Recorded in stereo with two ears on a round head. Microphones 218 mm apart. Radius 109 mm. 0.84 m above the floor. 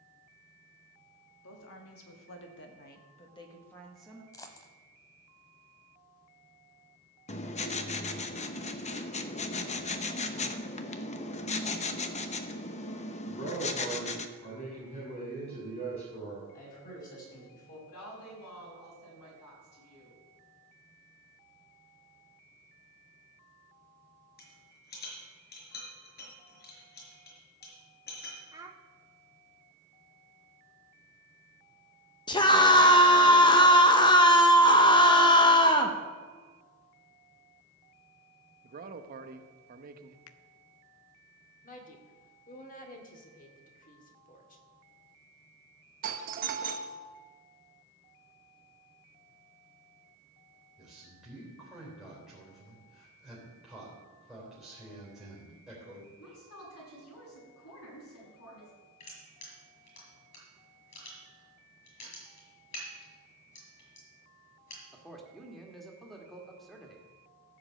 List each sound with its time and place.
1.4 s a woman speaking: 60° left (ahead or behind), 2 m; by 4.2 s 5° right (ahead or behind), 1.8 m
4.3 s a dropped coin: 15° left (ahead or behind), 0.9 m
7.3 s writing: 30° left (ahead or behind), 0.7 m
13.3 s a man speaking: 35° left (ahead or behind), 6 m
16.5 s a man speaking: 40° left (ahead or behind), 5 m
17.9 s a woman speaking: 70° left (ahead or behind), 5 m
24.4 s a rattle: 45° left (ahead or behind), 5 m
28.5 s a child speaking: 15° right (ahead or behind), 1.1 m
32.3 s a scream: 20° left (ahead or behind), 1.0 m
38.6 s a man speaking: 35° right (ahead or behind), 0.9 m
40.3 s a finger snap: 60° left (ahead or behind), 0.6 m
41.6 s a woman speaking: 35° left (ahead or behind), 1.9 m
46.0 s a doorbell: 35° right (ahead or behind), 1.0 m
50.8 s a man speaking: centre (ahead or behind), 3.5 m
56.2 s a woman speaking: 70° left (ahead or behind), 5.5 m
59.0 s crushing: 80° left, 5.5 m
64.9 s a man speaking: centre (ahead or behind), 1.9 m